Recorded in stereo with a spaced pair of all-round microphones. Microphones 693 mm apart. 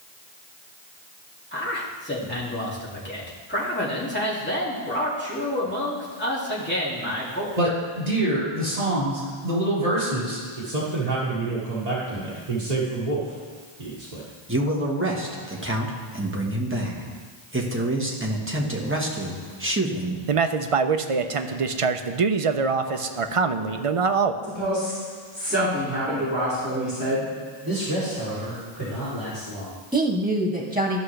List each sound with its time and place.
1.5 s a man speaking: 15° left (ahead or behind), 2.5 m
7.6 s a man speaking: 80° right, 4.5 m
10.6 s a man speaking: 70° right (ahead or behind), 1.8 m
14.5 s a man speaking: 15° right (ahead or behind), 1.5 m
20.3 s a man speaking: 50° right (ahead or behind), 0.7 m
24.4 s a woman speaking: 15° right (ahead or behind), 4.5 m
27.6 s a man speaking: 30° right (ahead or behind), 3.5 m
29.9 s a woman speaking: 5° right (ahead or behind), 0.8 m